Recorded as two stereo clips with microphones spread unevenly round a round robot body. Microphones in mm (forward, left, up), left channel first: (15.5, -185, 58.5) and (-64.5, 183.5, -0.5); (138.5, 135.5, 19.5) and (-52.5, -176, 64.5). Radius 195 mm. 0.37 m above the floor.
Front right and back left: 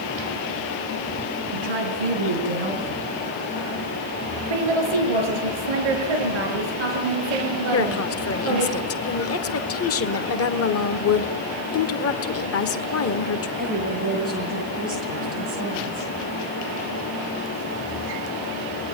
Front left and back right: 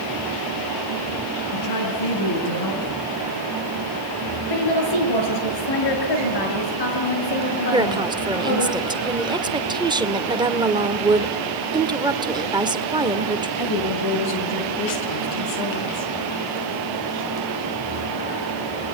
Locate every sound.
1.5 s a woman speaking: 95° left, 4.5 m
4.5 s a woman speaking: 90° left, 6.5 m
7.7 s a woman speaking: 40° right, 1.6 m
13.6 s a woman speaking: 35° left, 8 m